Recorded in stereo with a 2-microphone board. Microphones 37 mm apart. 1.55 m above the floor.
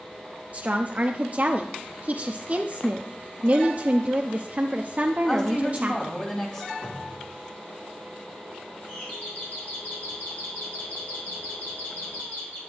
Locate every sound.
0.5 s a woman speaking: 40° right (ahead or behind), 0.5 m
5.3 s a woman speaking: 20° left (ahead or behind), 2.5 m
6.8 s a cupboard door: 40° left (ahead or behind), 2.5 m
8.9 s a doorbell: 60° left (ahead or behind), 6 m